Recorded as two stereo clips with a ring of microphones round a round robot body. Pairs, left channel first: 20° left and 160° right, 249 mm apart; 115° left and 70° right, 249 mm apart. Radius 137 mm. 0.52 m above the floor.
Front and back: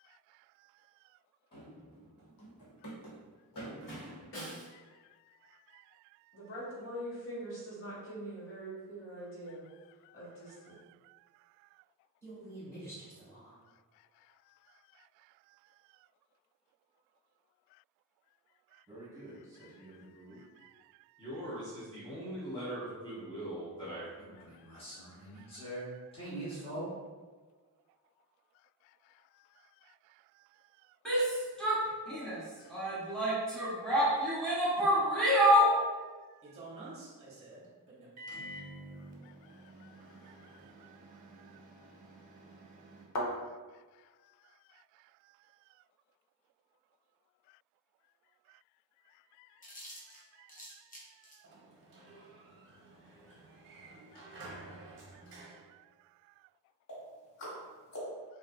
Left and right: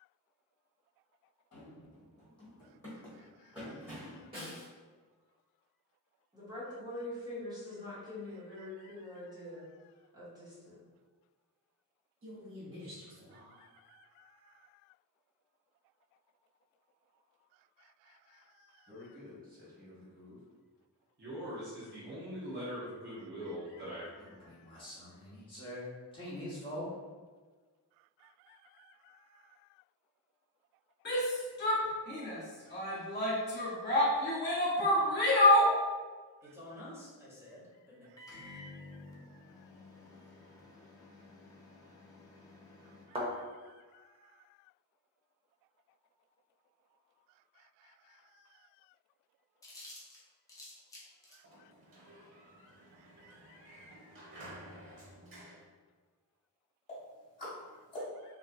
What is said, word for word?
The breadth of one of your fingers does not give me a very clear idea of distance. He only administers the law. Very good, said he of the group. Yours is the only letter of goodwill that I have heard. My son, sir, tain't his fault. Mister Penis, I'd like to wrap you in a burrito! It's on us, I said, but never.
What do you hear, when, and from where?
1.5 s running footsteps: 70° left, 1.0 m; by 4.3 s 10° left, 1.7 m
4.3 s a snare drum: straight ahead, 1.6 m
6.3 s a woman speaking: 5° left, 1.6 m
12.2 s a woman speaking: 55° right, 1.6 m
18.9 s a man speaking: 90° right, 1.3 m
21.2 s a man speaking: 45° right, 0.9 m
24.2 s a man speaking: 65° left, 1.2 m
31.1 s a shout: 110° left, 1.2 m
36.4 s a man speaking: 135° right, 0.9 m
38.2 s a microwave: straight behind, 0.7 m
43.1 s a thud: straight ahead, 0.7 m
49.6 s chewing: 45° left, 0.8 m
51.4 s a sliding door: 110° right, 0.7 m
56.9 s ticking: 50° left, 1.3 m